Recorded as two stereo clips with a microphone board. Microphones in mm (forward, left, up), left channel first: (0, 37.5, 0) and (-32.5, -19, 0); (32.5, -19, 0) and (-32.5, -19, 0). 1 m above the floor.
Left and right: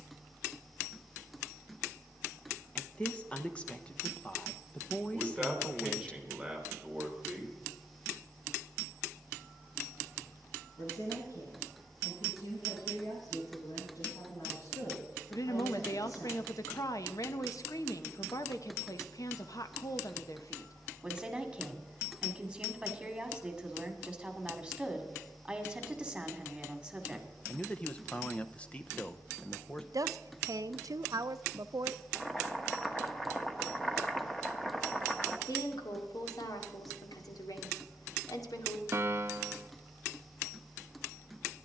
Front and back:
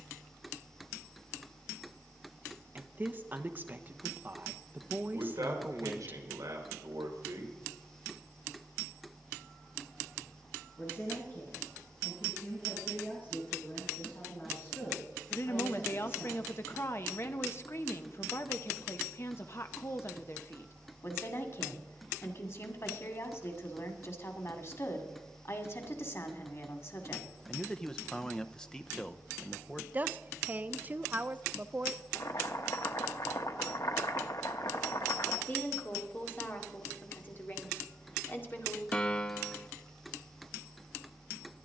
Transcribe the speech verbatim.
At this unexpected reply, the boys Without flinching, laughed Dorothy. Rosanna came, and consumed her curiosity to learn just how the matter stood. But in a moment they all sprang up with a cry and ran away screaming, for Barbaik had placed pans of hot coals under their feet. Wednesday night came, and consumed by curiosity to learn just how the matter stood, I attempted to sound Henriette on the subject. I knew that he was plowing up the steep hill, and the horse just came two hours before. Stephen called four sour apples and cut into rings, then sprinkled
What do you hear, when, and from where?
2.8 s a woman speaking: 125° left, 1.1 m
5.1 s a man speaking: 155° left, 3.5 m
10.8 s a woman speaking: 50° left, 7 m
15.3 s a woman speaking: 45° left, 0.9 m
21.0 s a woman speaking: 40° right, 2.5 m
27.4 s a man speaking: 50° left, 0.6 m
29.9 s a woman speaking: 115° right, 0.5 m
32.1 s boiling: 25° right, 1.0 m
35.5 s a woman speaking: 60° left, 2 m
38.9 s a piano: 75° right, 0.6 m